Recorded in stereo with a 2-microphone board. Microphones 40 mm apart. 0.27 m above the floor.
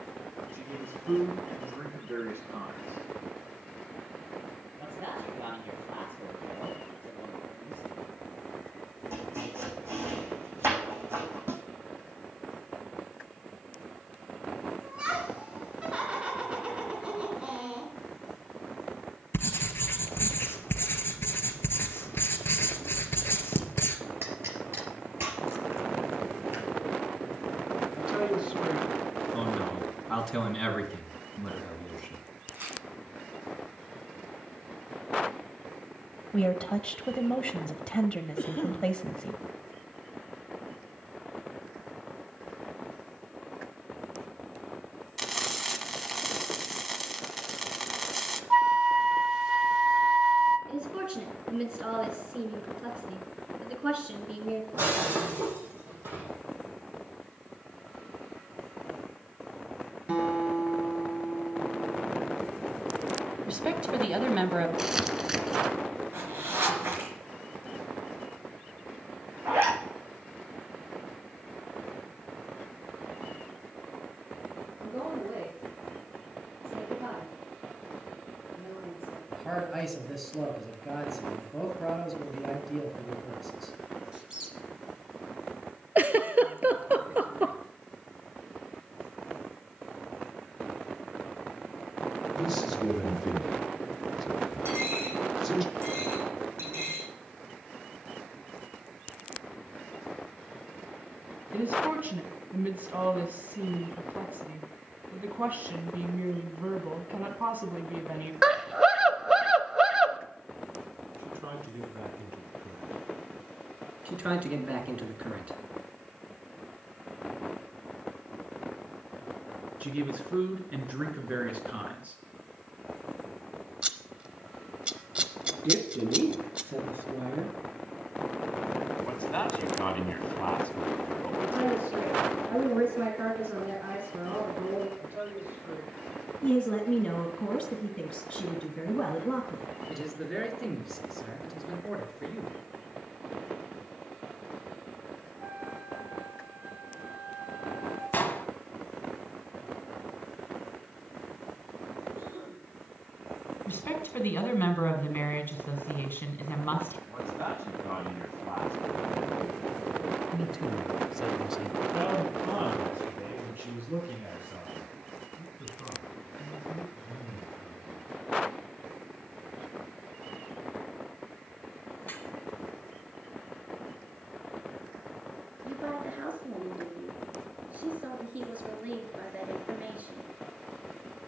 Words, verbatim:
She gave us food and drink of various kinds. What's that you got in your flask, old fellow? Said one of the I'll tell him everything, muttered Alyosha. We are touched with emotions of tenderness and complacency. It is fortunate, amidst all this seeming complexity, that the question be merely... Respect for the other member of... I'm going away. Say goodbye. No answer. The hard ice of this slope is a godsend, and both grottos will be ideal for your purposes. This is what I'm thinking, said Paul. Since it is fortunate, amidst all this seeming perplexity, that the question, being merely verbal, cannot possibly be of any... She tried to get back into the current. She tried to get back into the current. She gave us food and drink of various kinds. Dip, Jimmy, said the squire. What's that you've got in your flask, old fellow? I'll tell you straight. I wouldn't risk my carcass on that ice for all the gold. I'll tell you straight. He has let me know, of course, that he thinks she would do very well at Lockleigh. It is the very thing, you see, sire, that has been ordered for you. Respect for the other member of the marriage association is a must. What's that you've got in your flask, old fellow? Me too, said Lucy. I fell in the pond yesterday when she was looking at herself in it. With the thought, I feel a great yearning for her. You bought the housewarming, did you? She saw that he was relieved by that information.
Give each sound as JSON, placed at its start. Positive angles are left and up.
{"t": 0.5, "sound": "a man speaking", "side_deg": -70, "distance_m": 8.5}
{"t": 4.8, "sound": "a man speaking", "side_deg": -70, "distance_m": 6.5}
{"t": 9.1, "sound": "chopping", "side_deg": -85, "distance_m": 8.0}
{"t": 11.5, "sound": "a snare drum", "side_deg": -70, "distance_m": 1.5}
{"t": 14.8, "sound": "laughter", "side_deg": -30, "distance_m": 3.5}
{"t": 19.3, "sound": "writing", "side_deg": 70, "distance_m": 1.6}
{"t": 24.2, "sound": "a pop", "side_deg": -75, "distance_m": 3.0}
{"t": 27.9, "sound": "a woman speaking", "side_deg": -25, "distance_m": 3.0}
{"t": 29.3, "sound": "a man speaking", "side_deg": 0, "distance_m": 3.0}
{"t": 32.5, "sound": "tearing paper", "side_deg": -55, "distance_m": 3.0}
{"t": 36.3, "sound": "a woman speaking", "side_deg": 25, "distance_m": 1.0}
{"t": 38.4, "sound": "a cough", "side_deg": 40, "distance_m": 1.1}
{"t": 45.2, "sound": "frying", "side_deg": 5, "distance_m": 1.2}
{"t": 48.5, "sound": "a flute", "side_deg": -20, "distance_m": 0.6}
{"t": 50.7, "sound": "a woman speaking", "side_deg": -25, "distance_m": 4.0}
{"t": 54.7, "sound": "breaking glass", "side_deg": -70, "distance_m": 6.5}
{"t": 60.1, "sound": "a guitar", "side_deg": -35, "distance_m": 2.5}
{"t": 63.5, "sound": "a woman speaking", "side_deg": -25, "distance_m": 1.8}
{"t": 64.8, "sound": "crumpling", "side_deg": -10, "distance_m": 0.7}
{"t": 66.1, "sound": "a zipper", "side_deg": -70, "distance_m": 4.5}
{"t": 69.5, "sound": "a zipper", "side_deg": -80, "distance_m": 6.5}
{"t": 74.8, "sound": "a woman speaking", "side_deg": -75, "distance_m": 5.0}
{"t": 79.3, "sound": "a man speaking", "side_deg": -5, "distance_m": 5.5}
{"t": 84.1, "sound": "a squeak", "side_deg": -20, "distance_m": 3.0}
{"t": 86.0, "sound": "a giggle", "side_deg": -45, "distance_m": 0.8}
{"t": 92.4, "sound": "a man speaking", "side_deg": -10, "distance_m": 4.5}
{"t": 94.7, "sound": "a dropped coin", "side_deg": -80, "distance_m": 5.0}
{"t": 101.5, "sound": "a woman speaking", "side_deg": -45, "distance_m": 2.5}
{"t": 108.4, "sound": "a scream", "side_deg": -15, "distance_m": 0.9}
{"t": 111.2, "sound": "a man speaking", "side_deg": -65, "distance_m": 3.5}
{"t": 114.0, "sound": "a man speaking", "side_deg": -40, "distance_m": 3.0}
{"t": 119.8, "sound": "a man speaking", "side_deg": -35, "distance_m": 4.0}
{"t": 123.8, "sound": "scissors", "side_deg": -30, "distance_m": 0.9}
{"t": 125.6, "sound": "a woman speaking", "side_deg": -55, "distance_m": 4.0}
{"t": 129.0, "sound": "a man speaking", "side_deg": 35, "distance_m": 2.0}
{"t": 131.4, "sound": "a woman speaking", "side_deg": -60, "distance_m": 3.0}
{"t": 135.0, "sound": "a woman speaking", "side_deg": -65, "distance_m": 7.5}
{"t": 136.4, "sound": "a woman speaking", "side_deg": 10, "distance_m": 2.5}
{"t": 139.9, "sound": "a man speaking", "side_deg": -5, "distance_m": 4.0}
{"t": 145.4, "sound": "a flute", "side_deg": -65, "distance_m": 6.0}
{"t": 148.1, "sound": "an explosion", "side_deg": 50, "distance_m": 1.6}
{"t": 152.2, "sound": "a cough", "side_deg": -75, "distance_m": 7.5}
{"t": 153.7, "sound": "a woman speaking", "side_deg": 60, "distance_m": 2.5}
{"t": 157.1, "sound": "a man speaking", "side_deg": -65, "distance_m": 9.5}
{"t": 160.3, "sound": "a man speaking", "side_deg": -15, "distance_m": 1.0}
{"t": 161.8, "sound": "a man speaking", "side_deg": -55, "distance_m": 3.0}
{"t": 165.4, "sound": "a man speaking", "side_deg": 15, "distance_m": 3.0}
{"t": 172.0, "sound": "dripping", "side_deg": 45, "distance_m": 2.0}
{"t": 175.6, "sound": "a woman speaking", "side_deg": -45, "distance_m": 3.5}